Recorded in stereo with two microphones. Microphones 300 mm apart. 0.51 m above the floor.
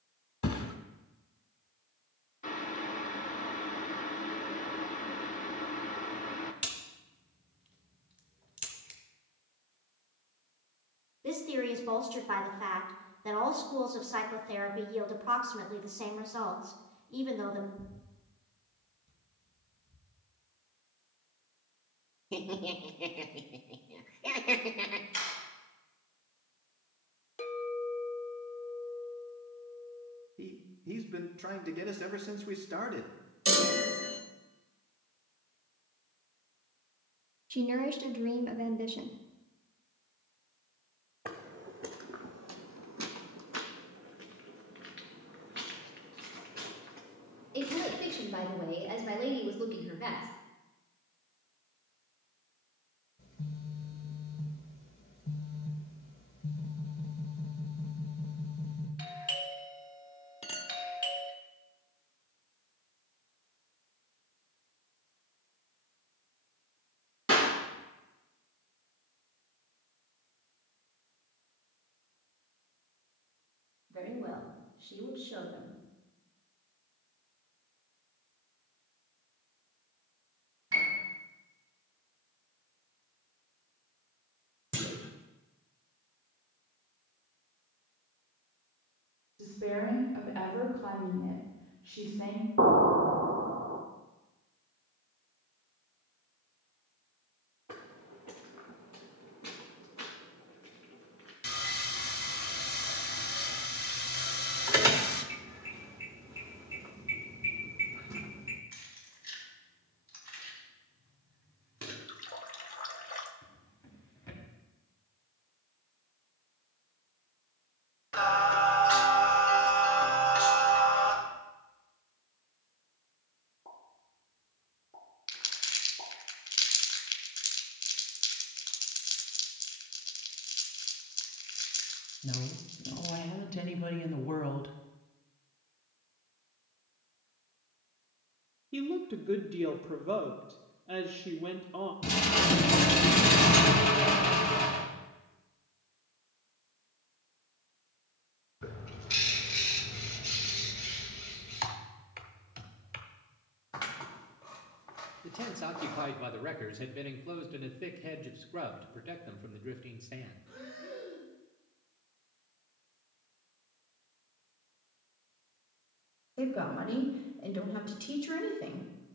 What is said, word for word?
This theory is bolstered by the fact that all schools of psychotherapy yield approximately the same results, even though the He he's been trying to get us ever since we started. She nourished a dream of ambition. A poet fiction, by the way, as my lady was looking her best. Very well. She would show them. Despairing of ever climbing it, she sank. No, no, I haven't anybody in the world. He looked a good deal provoked as she went on. The tents occupied by the wreckers had been enclosed in a thick hedge of scrub to protect them from the drifting sand. They've got money and don't have to teach or anything.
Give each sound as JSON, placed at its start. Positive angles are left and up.
{"t": 0.4, "sound": "a thud", "side_deg": 70, "distance_m": 0.9}
{"t": 2.4, "sound": "boiling", "side_deg": 25, "distance_m": 0.7}
{"t": 6.6, "sound": "a crack", "side_deg": -25, "distance_m": 1.5}
{"t": 11.2, "sound": "a woman speaking", "side_deg": -25, "distance_m": 1.6}
{"t": 17.8, "sound": "tearing paper", "side_deg": -40, "distance_m": 2.0}
{"t": 22.3, "sound": "laughter", "side_deg": 5, "distance_m": 0.7}
{"t": 25.1, "sound": "a camera shutter", "side_deg": -85, "distance_m": 3.0}
{"t": 27.4, "sound": "a clink", "side_deg": 25, "distance_m": 0.6}
{"t": 30.4, "sound": "a man speaking", "side_deg": -35, "distance_m": 0.8}
{"t": 33.5, "sound": "a chime", "side_deg": -45, "distance_m": 0.8}
{"t": 37.5, "sound": "a woman speaking", "side_deg": -30, "distance_m": 0.8}
{"t": 41.2, "sound": "footsteps", "side_deg": -30, "distance_m": 1.4}
{"t": 47.5, "sound": "a woman speaking", "side_deg": -30, "distance_m": 1.5}
{"t": 53.2, "sound": "a phone buzzing", "side_deg": 30, "distance_m": 2.5}
{"t": 59.0, "sound": "a doorbell", "side_deg": 25, "distance_m": 1.6}
{"t": 60.4, "sound": "a clink", "side_deg": 20, "distance_m": 1.3}
{"t": 67.3, "sound": "a clap", "side_deg": -50, "distance_m": 3.0}
{"t": 73.9, "sound": "a woman speaking", "side_deg": -65, "distance_m": 4.5}
{"t": 80.7, "sound": "a piano", "side_deg": -45, "distance_m": 4.5}
{"t": 84.7, "sound": "a clunk", "side_deg": -40, "distance_m": 1.2}
{"t": 89.4, "sound": "a woman speaking", "side_deg": -55, "distance_m": 1.7}
{"t": 92.6, "sound": "an explosion", "side_deg": -40, "distance_m": 1.0}
{"t": 97.7, "sound": "footsteps", "side_deg": -80, "distance_m": 3.0}
{"t": 101.4, "sound": "sawing", "side_deg": 35, "distance_m": 0.7}
{"t": 104.7, "sound": "an alarm", "side_deg": -10, "distance_m": 1.7}
{"t": 108.7, "sound": "keys jangling", "side_deg": -60, "distance_m": 2.5}
{"t": 112.1, "sound": "a running tap", "side_deg": 25, "distance_m": 1.0}
{"t": 113.4, "sound": "a drawer", "side_deg": 10, "distance_m": 2.5}
{"t": 118.1, "sound": "singing", "side_deg": -50, "distance_m": 1.8}
{"t": 123.7, "sound": "a pop", "side_deg": 20, "distance_m": 1.8}
{"t": 125.3, "sound": "crumpling", "side_deg": 50, "distance_m": 1.4}
{"t": 132.2, "sound": "a woman speaking", "side_deg": 25, "distance_m": 0.9}
{"t": 138.7, "sound": "a woman speaking", "side_deg": -20, "distance_m": 0.7}
{"t": 142.0, "sound": "dishes clattering", "side_deg": 25, "distance_m": 2.5}
{"t": 148.6, "sound": "a bird", "side_deg": 45, "distance_m": 1.6}
{"t": 151.6, "sound": "typing on a keyboard", "side_deg": -30, "distance_m": 0.8}
{"t": 153.7, "sound": "scissors", "side_deg": 15, "distance_m": 1.8}
{"t": 155.2, "sound": "a man speaking", "side_deg": -25, "distance_m": 1.0}
{"t": 160.5, "sound": "breathing", "side_deg": -75, "distance_m": 2.5}
{"t": 166.4, "sound": "a woman speaking", "side_deg": 15, "distance_m": 2.5}